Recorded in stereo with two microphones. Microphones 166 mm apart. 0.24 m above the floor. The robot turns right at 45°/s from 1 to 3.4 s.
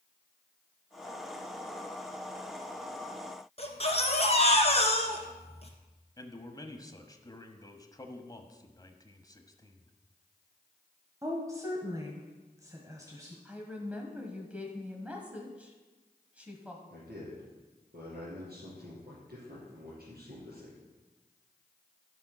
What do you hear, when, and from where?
3.6 s a baby crying: 40° left (ahead or behind), 1.8 m
6.2 s a man speaking: 25° left (ahead or behind), 1.1 m
11.2 s a woman speaking: 20° right (ahead or behind), 1.4 m
13.4 s a woman speaking: 10° right (ahead or behind), 1.3 m
16.9 s a man speaking: 75° right (ahead or behind), 4.5 m